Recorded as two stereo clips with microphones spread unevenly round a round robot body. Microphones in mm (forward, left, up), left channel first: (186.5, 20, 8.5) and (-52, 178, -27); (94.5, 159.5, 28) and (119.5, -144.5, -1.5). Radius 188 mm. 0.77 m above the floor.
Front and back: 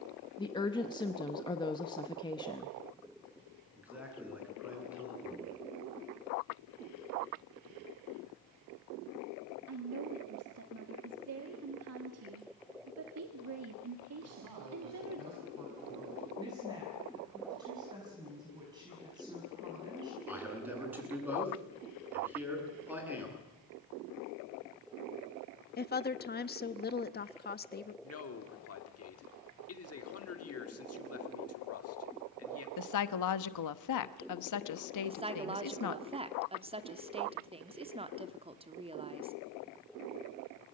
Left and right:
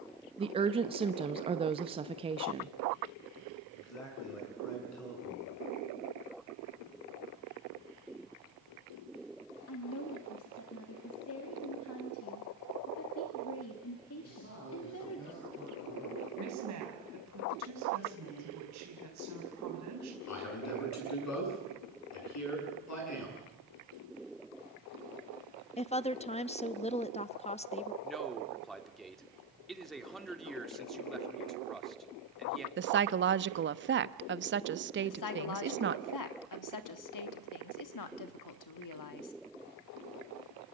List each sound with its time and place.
0.4 s a woman speaking: 105° right, 0.8 m
3.7 s a man speaking: 60° left, 7.5 m
9.7 s a woman speaking: 145° left, 1.6 m
14.2 s a man speaking: 155° left, 8 m
16.4 s a woman speaking: 135° right, 5.5 m
20.3 s a man speaking: 65° left, 9.5 m
25.8 s a woman speaking: 25° left, 0.9 m
28.0 s a man speaking: 5° left, 2.5 m
32.8 s a woman speaking: 45° right, 0.9 m
35.0 s a woman speaking: 80° left, 1.7 m